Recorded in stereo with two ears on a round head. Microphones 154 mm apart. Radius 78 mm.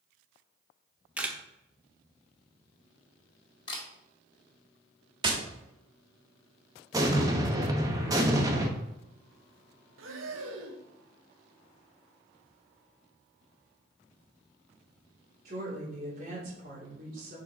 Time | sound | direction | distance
1.2 | a camera shutter | 10° right (ahead or behind) | 0.7 m
3.7 | a camera shutter | 25° left (ahead or behind) | 2 m
5.2 | tapping | 25° right (ahead or behind) | 1.3 m
6.9 | an explosion | 20° right (ahead or behind) | 1.0 m
10.0 | breathing | 75° right (ahead or behind) | 1.0 m
15.4 | a woman speaking | 55° right (ahead or behind) | 3.5 m